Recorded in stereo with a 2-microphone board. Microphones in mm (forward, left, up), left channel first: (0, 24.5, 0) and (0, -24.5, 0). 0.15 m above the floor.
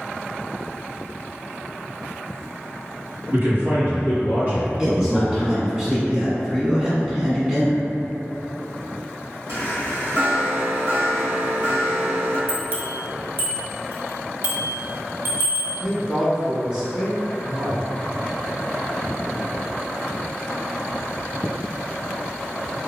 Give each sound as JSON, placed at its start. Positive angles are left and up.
{"t": 3.3, "sound": "a man speaking", "side_deg": -50, "distance_m": 1.6}
{"t": 4.8, "sound": "a man speaking", "side_deg": -15, "distance_m": 1.1}
{"t": 9.5, "sound": "a chime", "side_deg": -65, "distance_m": 1.6}
{"t": 12.5, "sound": "a bell", "side_deg": -45, "distance_m": 0.6}
{"t": 15.8, "sound": "a man speaking", "side_deg": -15, "distance_m": 1.0}